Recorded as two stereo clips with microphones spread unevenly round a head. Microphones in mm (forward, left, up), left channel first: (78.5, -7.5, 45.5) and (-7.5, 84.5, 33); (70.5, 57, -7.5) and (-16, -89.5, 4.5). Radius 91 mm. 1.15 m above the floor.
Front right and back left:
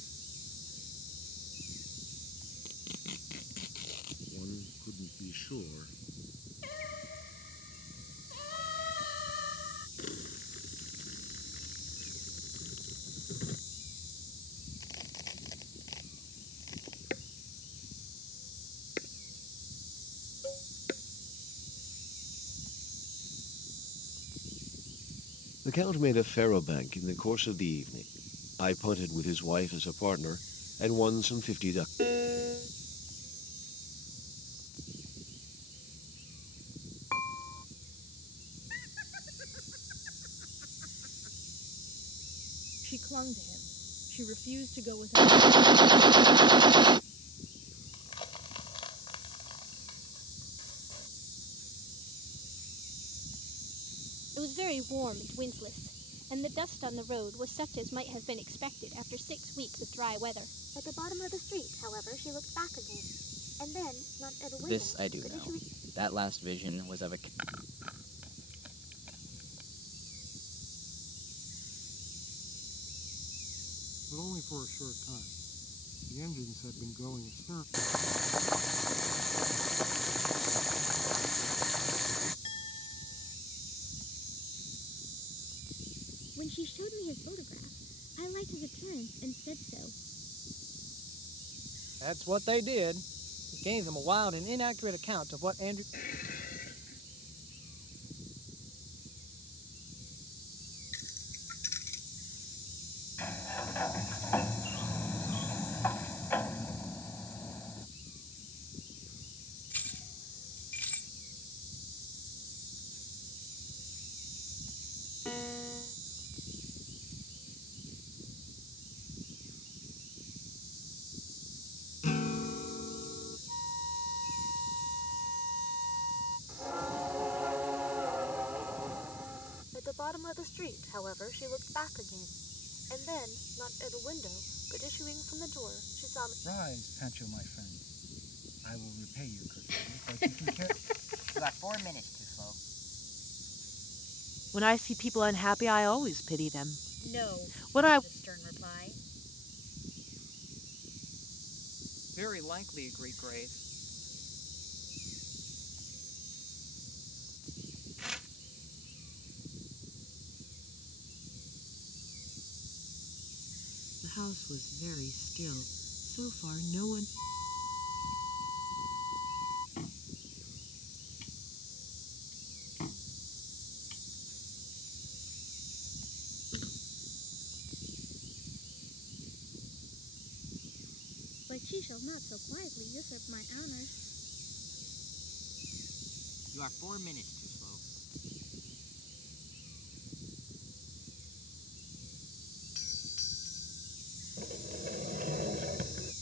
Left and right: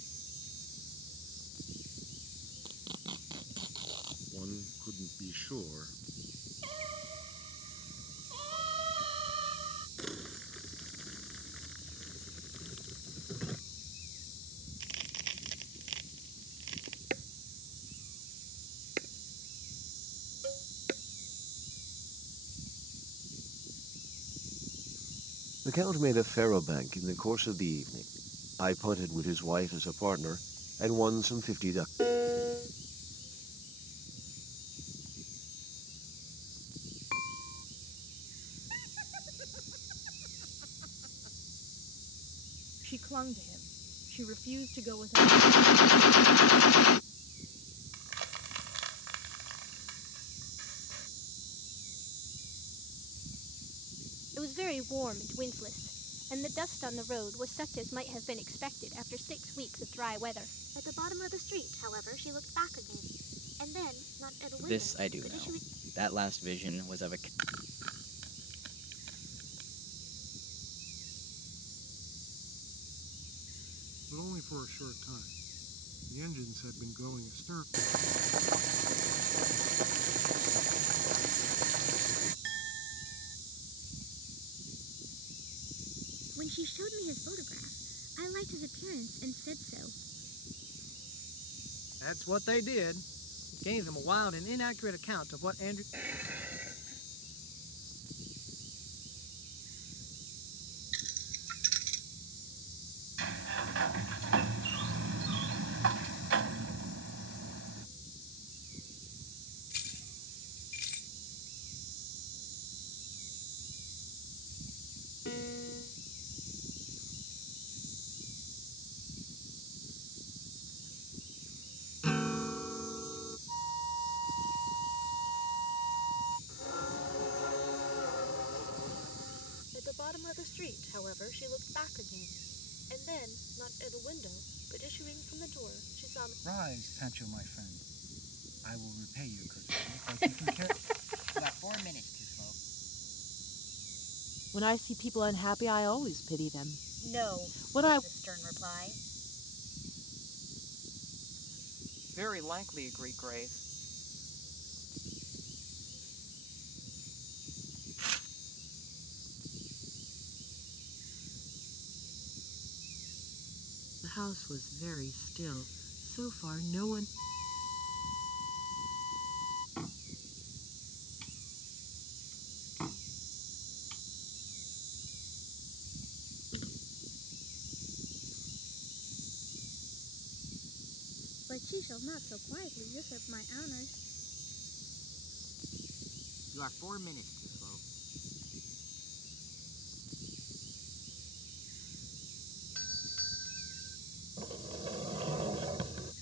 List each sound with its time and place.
2.6 s tearing paper: 55° right
4.3 s a man speaking: 40° right
6.6 s singing: 65° right
10.0 s crumpling: 30° right
14.8 s a crack: 120° right
17.1 s chopping: 85° right
20.4 s a cowbell: 110° right
25.6 s a man speaking: 45° right
32.0 s a piano: 160° left
37.1 s dishes clattering: 20° left
38.7 s laughter: 65° right
42.8 s a woman speaking: straight behind
45.1 s a gunshot: 75° left
47.9 s crushing: 110° right
54.4 s a woman speaking: 150° left
60.8 s a woman speaking: 125° right
64.6 s a man speaking: straight behind
67.4 s chewing: 145° right
74.1 s a man speaking: 120° right
77.7 s boiling: 140° right
82.5 s a clink: 110° right
86.4 s a woman speaking: 105° right
92.0 s a man speaking: 85° left
95.9 s dishes clattering: 40° right
100.9 s keys jangling: 120° right
103.2 s a sliding door: 125° right
109.7 s keys jangling: 30° left
115.2 s a piano: 30° left
122.0 s a guitar: 25° right
123.5 s a flute: straight behind
126.5 s singing: 55° left
129.7 s a woman speaking: 20° left
136.4 s a man speaking: 90° right
139.7 s a giggle: 35° right
141.3 s a man speaking: 20° left
144.5 s a woman speaking: 35° left
147.0 s a woman speaking: 45° right
152.2 s a woman speaking: 40° right
158.0 s tearing paper: 140° right
164.0 s a woman speaking: 25° right
167.2 s a flute: 10° left
169.8 s a cupboard door: 25° right
176.5 s a thud: straight ahead
181.5 s a woman speaking: 10° right
186.5 s a man speaking: 10° right
192.8 s a doorbell: 20° right
194.4 s a sliding door: straight behind